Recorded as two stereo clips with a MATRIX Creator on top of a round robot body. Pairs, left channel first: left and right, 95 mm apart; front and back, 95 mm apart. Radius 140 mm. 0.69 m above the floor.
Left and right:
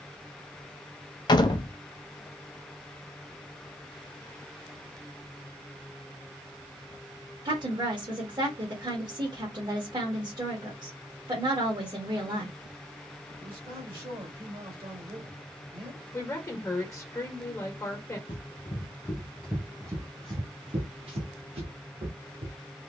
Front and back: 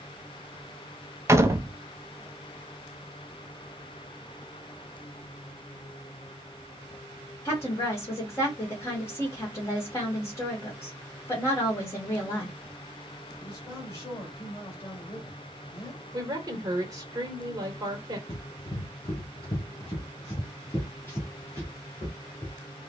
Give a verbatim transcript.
Captain Bryce was exactly the kind of sea captain that is found in storybooks, but not always in real life. We swam ashore a few miles down the river. Yeah? We reckon her extremely like our family.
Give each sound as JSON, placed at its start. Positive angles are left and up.
{"t": 1.3, "sound": "a door slam", "azimuth_deg": 125, "distance_m": 0.7}
{"t": 7.5, "sound": "a woman speaking", "azimuth_deg": -55, "distance_m": 1.8}
{"t": 13.4, "sound": "a man speaking", "azimuth_deg": -55, "distance_m": 2.0}
{"t": 16.1, "sound": "a woman speaking", "azimuth_deg": 140, "distance_m": 1.5}
{"t": 18.3, "sound": "running footsteps", "azimuth_deg": 60, "distance_m": 1.1}